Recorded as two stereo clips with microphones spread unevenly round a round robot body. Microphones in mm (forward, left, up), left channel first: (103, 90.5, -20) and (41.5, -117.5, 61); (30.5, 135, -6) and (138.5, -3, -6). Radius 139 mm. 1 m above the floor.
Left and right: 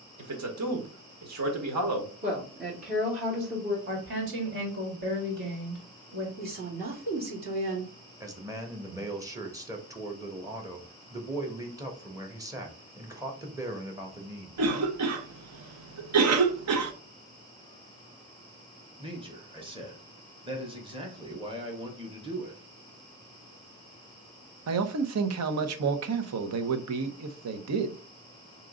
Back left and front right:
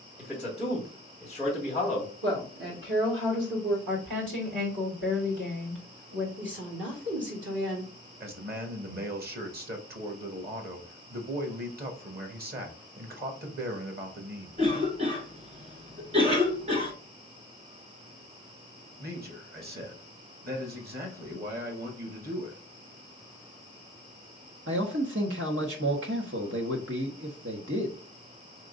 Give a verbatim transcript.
If it's a tube, it's sure to be hollow. Well, and Carol, how does the word our panting ankle barely gained when we saw nothing, citoyen? As the man in the mail shirt stepped toward little Otto, the boy leaped up from where he sat and caught the Baron about the knee. Major, I said, that is exactly why I want you to do it. I often think how much more careful they would be if they did.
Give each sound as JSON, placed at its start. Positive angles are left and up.
{"t": 0.2, "sound": "a man speaking", "azimuth_deg": -135, "distance_m": 1.2}
{"t": 2.2, "sound": "a woman speaking", "azimuth_deg": -50, "distance_m": 2.5}
{"t": 3.9, "sound": "a woman speaking", "azimuth_deg": -70, "distance_m": 2.5}
{"t": 6.4, "sound": "a woman speaking", "azimuth_deg": -55, "distance_m": 2.5}
{"t": 8.2, "sound": "a man speaking", "azimuth_deg": -25, "distance_m": 1.4}
{"t": 14.6, "sound": "a cough", "azimuth_deg": -110, "distance_m": 0.8}
{"t": 19.0, "sound": "a man speaking", "azimuth_deg": -30, "distance_m": 1.9}
{"t": 24.7, "sound": "a man speaking", "azimuth_deg": -90, "distance_m": 0.8}